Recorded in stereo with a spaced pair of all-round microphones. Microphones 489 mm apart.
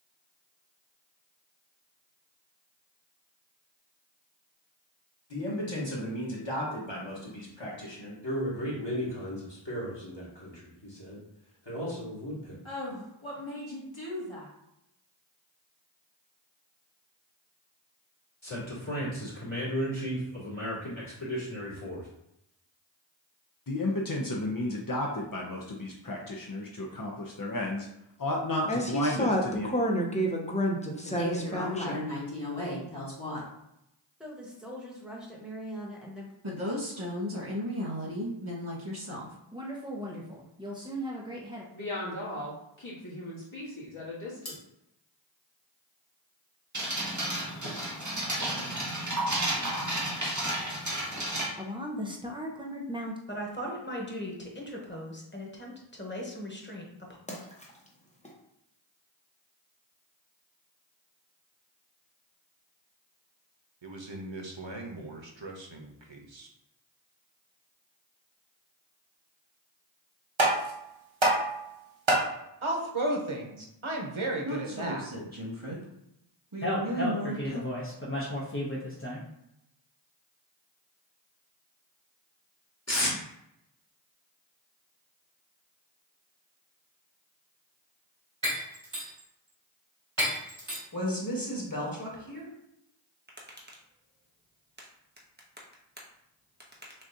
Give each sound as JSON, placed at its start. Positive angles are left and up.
{"t": 5.3, "sound": "a man speaking", "side_deg": 65, "distance_m": 1.4}
{"t": 8.2, "sound": "a man speaking", "side_deg": 60, "distance_m": 1.6}
{"t": 12.7, "sound": "a woman speaking", "side_deg": 70, "distance_m": 1.7}
{"t": 18.4, "sound": "a man speaking", "side_deg": 70, "distance_m": 2.0}
{"t": 23.7, "sound": "a man speaking", "side_deg": 45, "distance_m": 0.6}
{"t": 28.7, "sound": "a woman speaking", "side_deg": 15, "distance_m": 0.8}
{"t": 31.1, "sound": "a woman speaking", "side_deg": 55, "distance_m": 1.4}
{"t": 34.2, "sound": "a woman speaking", "side_deg": 0, "distance_m": 1.2}
{"t": 36.4, "sound": "a woman speaking", "side_deg": -80, "distance_m": 1.4}
{"t": 39.5, "sound": "a woman speaking", "side_deg": -10, "distance_m": 0.7}
{"t": 41.7, "sound": "a woman speaking", "side_deg": 75, "distance_m": 1.6}
{"t": 44.5, "sound": "cutlery clinking", "side_deg": 50, "distance_m": 0.9}
{"t": 46.7, "sound": "dripping", "side_deg": -35, "distance_m": 1.0}
{"t": 51.6, "sound": "a woman speaking", "side_deg": -10, "distance_m": 0.6}
{"t": 53.3, "sound": "a woman speaking", "side_deg": 25, "distance_m": 0.9}
{"t": 57.3, "sound": "a splash", "side_deg": 15, "distance_m": 0.8}
{"t": 63.8, "sound": "a man speaking", "side_deg": -65, "distance_m": 0.8}
{"t": 70.4, "sound": "tapping", "side_deg": -70, "distance_m": 0.9}
{"t": 72.6, "sound": "a woman speaking", "side_deg": -75, "distance_m": 0.9}
{"t": 74.5, "sound": "a woman speaking", "side_deg": -80, "distance_m": 1.8}
{"t": 76.6, "sound": "a man speaking", "side_deg": 25, "distance_m": 0.7}
{"t": 82.9, "sound": "tape being pulled", "side_deg": 30, "distance_m": 1.1}
{"t": 88.4, "sound": "breaking glass", "side_deg": -60, "distance_m": 2.0}
{"t": 90.9, "sound": "a woman speaking", "side_deg": 45, "distance_m": 1.4}
{"t": 93.3, "sound": "tapping", "side_deg": -20, "distance_m": 0.8}